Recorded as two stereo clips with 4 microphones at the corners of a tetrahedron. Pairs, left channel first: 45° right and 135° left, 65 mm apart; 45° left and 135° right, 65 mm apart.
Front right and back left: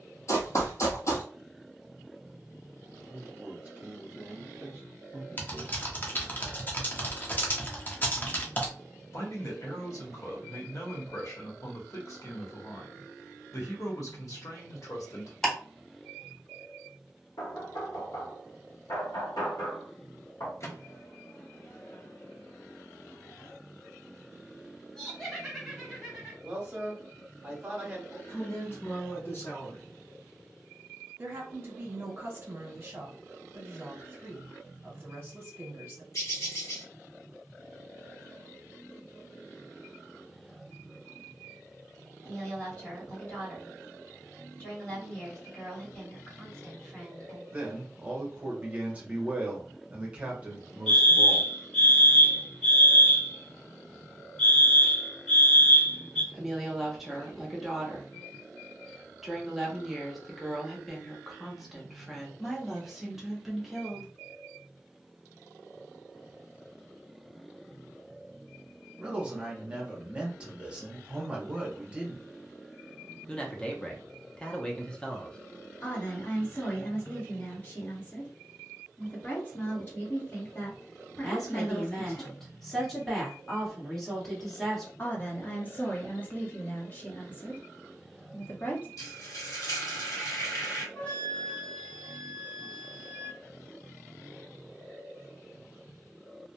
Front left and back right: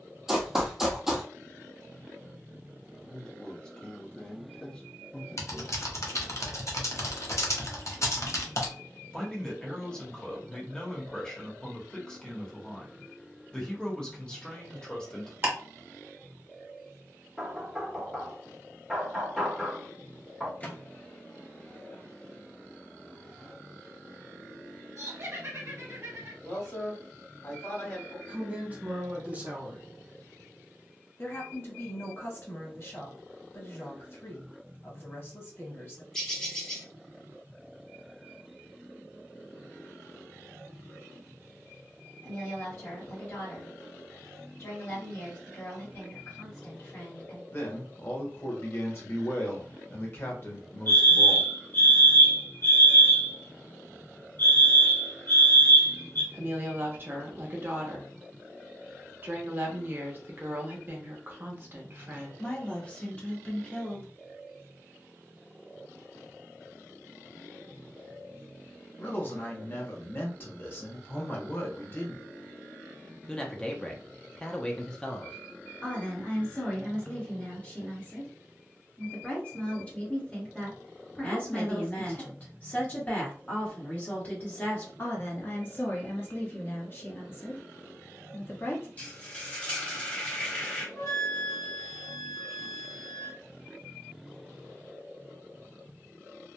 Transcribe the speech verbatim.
Finding that arrows and club made no impression upon the thick skin of the lion, the hero was constrained to trust entirely. Well, sir, I thought I had... Come in tomorrow at this hour. There happened to be no customer in the shop, but Jacques three of the Restless Fingers had... Amelia left her like a daughter. During eleven years, the girl had been her constant friend. And then, all the court began to bewail, and the captain most of all. Amelia loved her like a daughter. During eleven years, the girl had been her constant friend. My love seemed to have been killed. Riddles and I never meant to listen. On my word, we didn't. Soon after daybreak, Thad awakened his fellows. Arnhem, I am sorry I must leave you now, she answered, with a bright smile which made me think that perhaps as may be imagined, such a bath often resulted disaster. Ah, then, I am sorry I must leave you now, she answered, with a bright...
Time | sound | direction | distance
0.3 | running footsteps | 55° right | 1.0 m
2.9 | a man speaking | 100° left | 1.0 m
5.4 | typing on a keyboard | 15° left | 0.6 m
9.1 | a man speaking | 30° right | 1.0 m
15.4 | ticking | 125° right | 1.2 m
17.4 | knocking | 40° right | 0.9 m
20.6 | a microwave | 15° right | 0.7 m
25.0 | laughter | 130° right | 0.7 m
26.4 | a man speaking | 70° left | 1.5 m
28.3 | a man speaking | 75° right | 1.1 m
31.2 | a woman speaking | 85° left | 1.0 m
36.1 | a bird | 30° right | 1.1 m
42.2 | a woman speaking | 5° left | 1.3 m
47.5 | a man speaking | 75° left | 0.9 m
50.9 | a fire alarm | 30° left | 1.9 m
56.3 | a woman speaking | 140° right | 0.8 m
62.4 | a woman speaking | 65° left | 0.8 m
69.0 | a man speaking | 75° left | 0.9 m
73.3 | a man speaking | straight ahead | 0.6 m
75.8 | a woman speaking | 5° right | 1.4 m
81.2 | a woman speaking | 35° left | 1.2 m
85.0 | a woman speaking | 5° left | 0.9 m
89.0 | frying | 25° right | 1.0 m
91.0 | a flute | 20° left | 0.7 m